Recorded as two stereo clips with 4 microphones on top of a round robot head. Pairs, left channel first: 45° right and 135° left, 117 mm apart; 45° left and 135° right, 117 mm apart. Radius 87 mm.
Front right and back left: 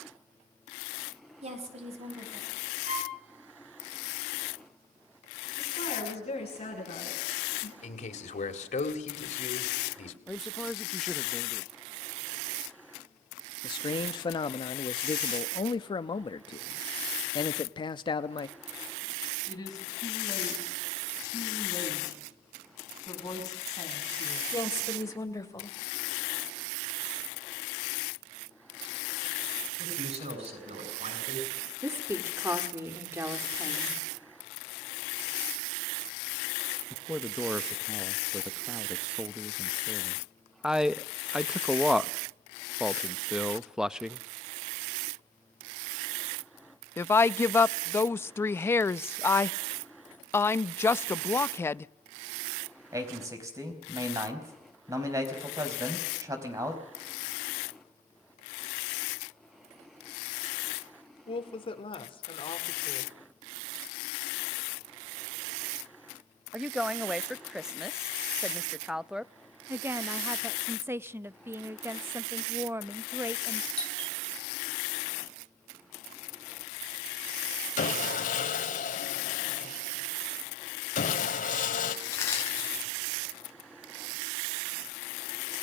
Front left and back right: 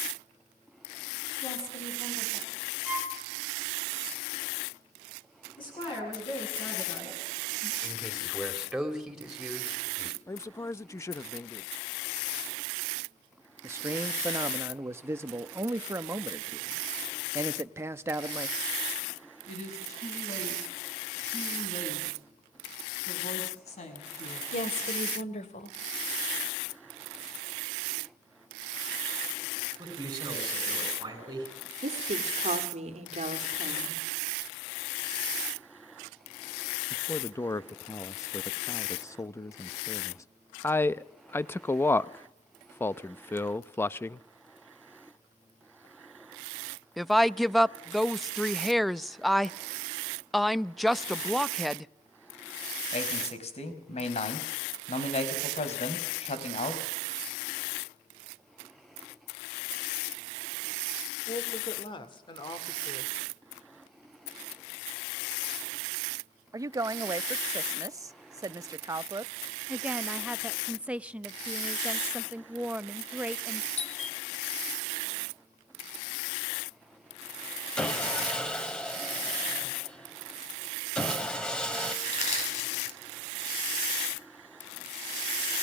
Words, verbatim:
Yes, but he's wonderful. The Squire was very sad about it. In case of where stove he just used. I'm surprised that you should have made it. The strange phenomenon was visible only for a moment or two, and as it passed out of my... It is too late. Too late. The voice sang to you. Yes, but he's wonderful. What have you noticed that you were fine for you? This speech caused me in jealous pain. Before the door of the palace, where the crowd of soldiers and sailors. I... I took a walk, faltered Phil, flushing. If I give up those three hairs, I... I'm just a blockhead. eighteen sixty, May ninth, nominated for president, cutting out. Wolf was at last an officer. Are you going away for Christmas? Said Mister Calthorpe. Again, I had that sensation of being against something warm and great and...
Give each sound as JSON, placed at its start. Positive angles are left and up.
{"t": 1.4, "sound": "a woman speaking", "azimuth_deg": 105, "distance_m": 5.5}
{"t": 2.9, "sound": "a violin", "azimuth_deg": 145, "distance_m": 9.0}
{"t": 5.6, "sound": "a woman speaking", "azimuth_deg": -5, "distance_m": 9.0}
{"t": 7.8, "sound": "a man speaking", "azimuth_deg": -50, "distance_m": 3.0}
{"t": 10.3, "sound": "a man speaking", "azimuth_deg": 40, "distance_m": 0.7}
{"t": 13.6, "sound": "a man speaking", "azimuth_deg": -75, "distance_m": 0.7}
{"t": 19.5, "sound": "a woman speaking", "azimuth_deg": 15, "distance_m": 6.0}
{"t": 24.5, "sound": "a woman speaking", "azimuth_deg": 25, "distance_m": 2.5}
{"t": 29.8, "sound": "a man speaking", "azimuth_deg": 165, "distance_m": 8.0}
{"t": 31.8, "sound": "a woman speaking", "azimuth_deg": -155, "distance_m": 2.0}
{"t": 36.9, "sound": "a man speaking", "azimuth_deg": 70, "distance_m": 0.8}
{"t": 40.6, "sound": "a man speaking", "azimuth_deg": 60, "distance_m": 0.6}
{"t": 47.0, "sound": "a woman speaking", "azimuth_deg": -45, "distance_m": 0.5}
{"t": 52.9, "sound": "a man speaking", "azimuth_deg": 75, "distance_m": 4.5}
{"t": 61.3, "sound": "a woman speaking", "azimuth_deg": -5, "distance_m": 2.5}
{"t": 66.5, "sound": "a woman speaking", "azimuth_deg": -145, "distance_m": 0.5}
{"t": 69.7, "sound": "a woman speaking", "azimuth_deg": 160, "distance_m": 0.7}
{"t": 73.8, "sound": "a doorbell", "azimuth_deg": 40, "distance_m": 2.5}
{"t": 77.8, "sound": "sawing", "azimuth_deg": -40, "distance_m": 1.5}
{"t": 82.0, "sound": "crushing", "azimuth_deg": 25, "distance_m": 6.5}